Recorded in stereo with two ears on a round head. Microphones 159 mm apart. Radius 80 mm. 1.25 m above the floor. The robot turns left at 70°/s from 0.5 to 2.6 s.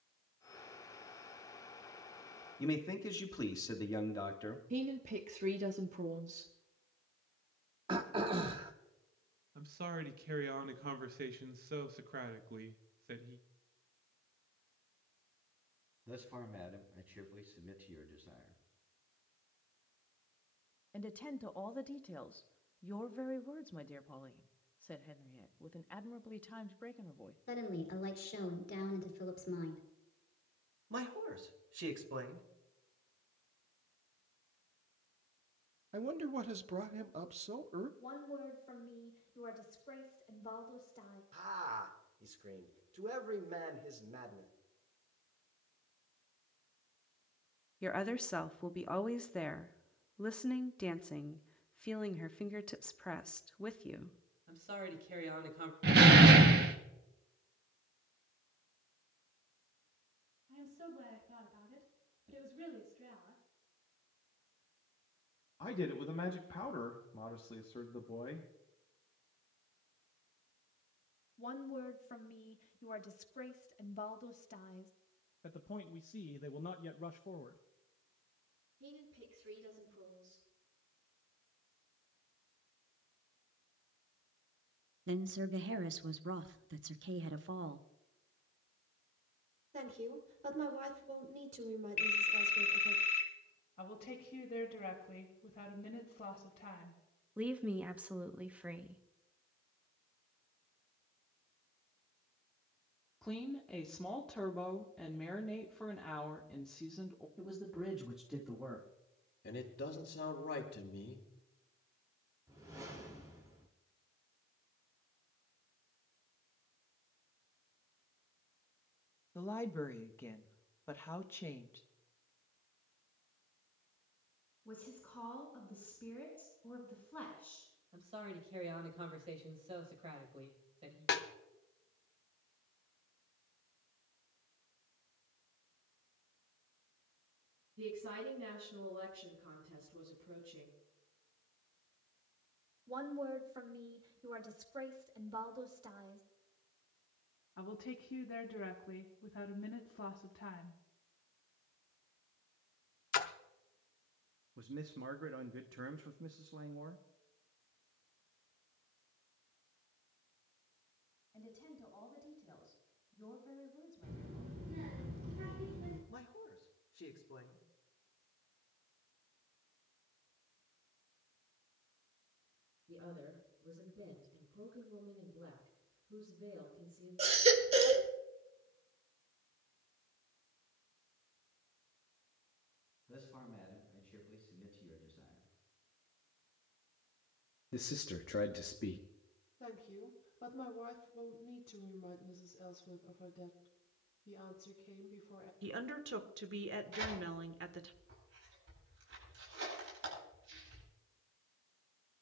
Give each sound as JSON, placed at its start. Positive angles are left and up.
{"t": 2.6, "sound": "a man speaking", "side_deg": 20, "distance_m": 1.7}
{"t": 4.7, "sound": "a woman speaking", "side_deg": -40, "distance_m": 0.8}
{"t": 7.9, "sound": "throat clearing", "side_deg": -30, "distance_m": 1.1}
{"t": 9.6, "sound": "a man speaking", "side_deg": -55, "distance_m": 1.0}
{"t": 16.1, "sound": "a man speaking", "side_deg": -10, "distance_m": 3.0}
{"t": 20.9, "sound": "a woman speaking", "side_deg": 10, "distance_m": 0.8}
{"t": 27.5, "sound": "a woman speaking", "side_deg": 60, "distance_m": 3.0}
{"t": 30.9, "sound": "a man speaking", "side_deg": -75, "distance_m": 1.9}
{"t": 35.9, "sound": "a man speaking", "side_deg": -40, "distance_m": 0.7}
{"t": 38.0, "sound": "a woman speaking", "side_deg": 25, "distance_m": 3.5}
{"t": 41.3, "sound": "a man speaking", "side_deg": -40, "distance_m": 1.7}
{"t": 47.8, "sound": "a woman speaking", "side_deg": 5, "distance_m": 0.6}
{"t": 54.5, "sound": "a man speaking", "side_deg": -50, "distance_m": 2.5}
{"t": 55.8, "sound": "a door slam", "side_deg": -60, "distance_m": 1.3}
{"t": 60.5, "sound": "a woman speaking", "side_deg": -45, "distance_m": 6.0}
{"t": 65.6, "sound": "a man speaking", "side_deg": 30, "distance_m": 1.1}
{"t": 71.4, "sound": "a woman speaking", "side_deg": 40, "distance_m": 1.4}
{"t": 75.4, "sound": "a man speaking", "side_deg": 40, "distance_m": 0.6}
{"t": 78.8, "sound": "a woman speaking", "side_deg": -85, "distance_m": 9.0}
{"t": 85.1, "sound": "a woman speaking", "side_deg": -70, "distance_m": 0.9}
{"t": 89.7, "sound": "a woman speaking", "side_deg": -40, "distance_m": 3.5}
{"t": 92.0, "sound": "a phone ringing", "side_deg": 60, "distance_m": 3.0}
{"t": 93.8, "sound": "a woman speaking", "side_deg": 40, "distance_m": 2.5}
{"t": 97.4, "sound": "a woman speaking", "side_deg": -10, "distance_m": 0.9}
{"t": 103.2, "sound": "a woman speaking", "side_deg": 5, "distance_m": 1.2}
{"t": 107.4, "sound": "a man speaking", "side_deg": 0, "distance_m": 1.8}
{"t": 109.4, "sound": "a man speaking", "side_deg": 60, "distance_m": 2.5}
{"t": 112.5, "sound": "a whoosh", "side_deg": -20, "distance_m": 2.5}
{"t": 119.3, "sound": "a woman speaking", "side_deg": 15, "distance_m": 1.0}
{"t": 124.7, "sound": "a woman speaking", "side_deg": 10, "distance_m": 6.0}
{"t": 127.9, "sound": "a man speaking", "side_deg": -35, "distance_m": 4.5}
{"t": 131.1, "sound": "a snare drum", "side_deg": 65, "distance_m": 1.0}
{"t": 137.8, "sound": "a woman speaking", "side_deg": -80, "distance_m": 5.5}
{"t": 142.9, "sound": "a woman speaking", "side_deg": -25, "distance_m": 2.5}
{"t": 147.6, "sound": "a woman speaking", "side_deg": 75, "distance_m": 1.1}
{"t": 153.1, "sound": "a splash", "side_deg": 50, "distance_m": 0.8}
{"t": 154.6, "sound": "a man speaking", "side_deg": -75, "distance_m": 0.8}
{"t": 161.3, "sound": "a woman speaking", "side_deg": 15, "distance_m": 7.0}
{"t": 164.0, "sound": "a child speaking", "side_deg": -55, "distance_m": 2.5}
{"t": 166.1, "sound": "a man speaking", "side_deg": 65, "distance_m": 1.5}
{"t": 172.9, "sound": "a woman speaking", "side_deg": -75, "distance_m": 7.0}
{"t": 177.2, "sound": "a baby crying", "side_deg": -35, "distance_m": 1.5}
{"t": 183.1, "sound": "a man speaking", "side_deg": 5, "distance_m": 5.5}
{"t": 187.7, "sound": "a man speaking", "side_deg": 60, "distance_m": 1.0}
{"t": 189.6, "sound": "a woman speaking", "side_deg": 40, "distance_m": 2.5}
{"t": 195.6, "sound": "a woman speaking", "side_deg": -70, "distance_m": 1.3}
{"t": 196.9, "sound": "tearing paper", "side_deg": -75, "distance_m": 9.0}